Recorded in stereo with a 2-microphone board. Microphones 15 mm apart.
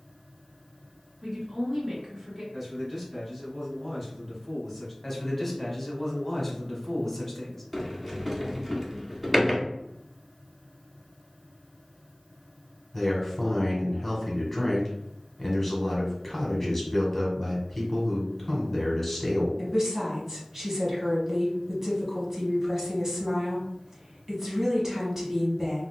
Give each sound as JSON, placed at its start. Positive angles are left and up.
{"t": 1.2, "sound": "a woman speaking", "side_deg": -25, "distance_m": 2.0}
{"t": 2.5, "sound": "a man speaking", "side_deg": -5, "distance_m": 1.2}
{"t": 5.0, "sound": "a man speaking", "side_deg": 20, "distance_m": 1.0}
{"t": 7.7, "sound": "a sliding door", "side_deg": -5, "distance_m": 0.8}
{"t": 12.9, "sound": "a man speaking", "side_deg": 20, "distance_m": 1.2}
{"t": 19.6, "sound": "a woman speaking", "side_deg": -20, "distance_m": 1.2}